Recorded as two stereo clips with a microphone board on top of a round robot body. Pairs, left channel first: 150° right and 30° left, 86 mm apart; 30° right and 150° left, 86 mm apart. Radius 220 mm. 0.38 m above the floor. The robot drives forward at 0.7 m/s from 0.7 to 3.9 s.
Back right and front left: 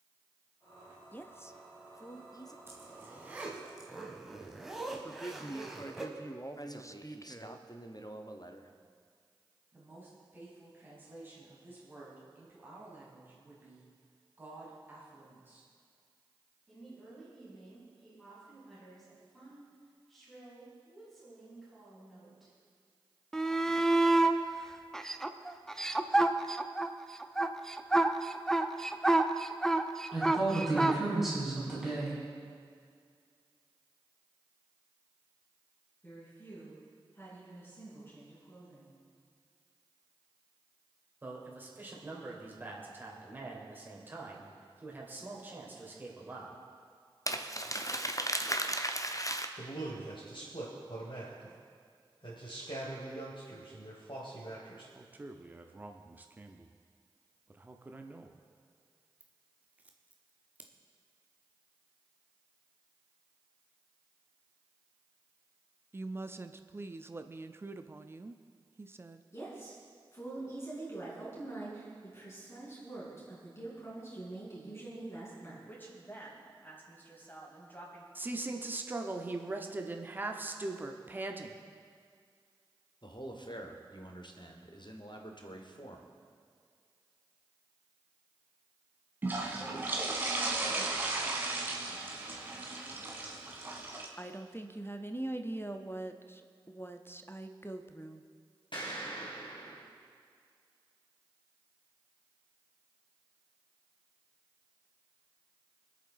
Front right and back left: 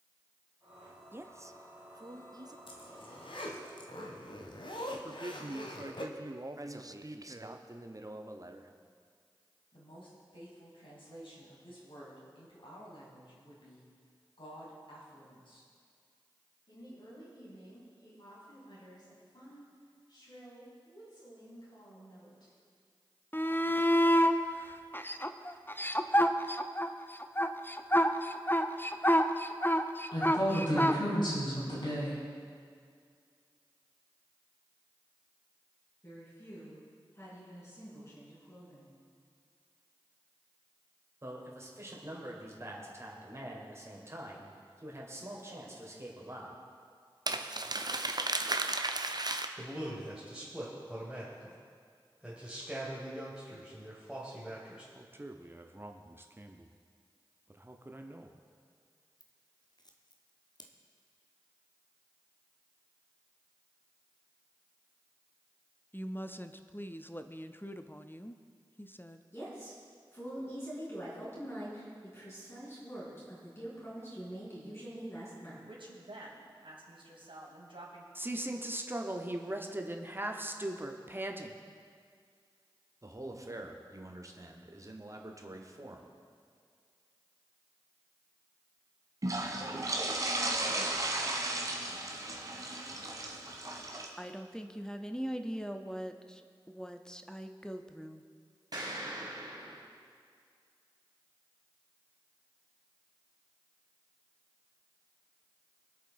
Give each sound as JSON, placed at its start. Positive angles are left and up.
{"t": 1.1, "sound": "a woman speaking", "azimuth_deg": 170, "distance_m": 1.0}
{"t": 2.7, "sound": "a zipper", "azimuth_deg": -30, "distance_m": 1.8}
{"t": 5.0, "sound": "a man speaking", "azimuth_deg": 170, "distance_m": 1.0}
{"t": 6.6, "sound": "a man speaking", "azimuth_deg": -170, "distance_m": 1.3}
{"t": 9.7, "sound": "a woman speaking", "azimuth_deg": -35, "distance_m": 4.0}
{"t": 16.7, "sound": "a woman speaking", "azimuth_deg": -60, "distance_m": 5.0}
{"t": 23.3, "sound": "a shout", "azimuth_deg": -70, "distance_m": 0.9}
{"t": 30.1, "sound": "a woman speaking", "azimuth_deg": -55, "distance_m": 5.5}
{"t": 36.0, "sound": "a woman speaking", "azimuth_deg": -85, "distance_m": 6.0}
{"t": 41.2, "sound": "a man speaking", "azimuth_deg": 95, "distance_m": 3.5}
{"t": 47.3, "sound": "crumpling", "azimuth_deg": 170, "distance_m": 1.0}
{"t": 49.6, "sound": "a man speaking", "azimuth_deg": -130, "distance_m": 2.5}
{"t": 55.0, "sound": "a man speaking", "azimuth_deg": 95, "distance_m": 1.1}
{"t": 59.2, "sound": "scissors", "azimuth_deg": -40, "distance_m": 1.5}
{"t": 65.9, "sound": "a woman speaking", "azimuth_deg": 5, "distance_m": 0.9}
{"t": 69.3, "sound": "a woman speaking", "azimuth_deg": -90, "distance_m": 5.5}
{"t": 75.4, "sound": "a woman speaking", "azimuth_deg": 145, "distance_m": 3.5}
{"t": 78.2, "sound": "a woman speaking", "azimuth_deg": 90, "distance_m": 1.4}
{"t": 83.0, "sound": "a man speaking", "azimuth_deg": -165, "distance_m": 1.9}
{"t": 89.2, "sound": "a toilet flushing", "azimuth_deg": 100, "distance_m": 1.3}
{"t": 94.2, "sound": "a woman speaking", "azimuth_deg": -105, "distance_m": 1.1}
{"t": 98.7, "sound": "an explosion", "azimuth_deg": -170, "distance_m": 3.0}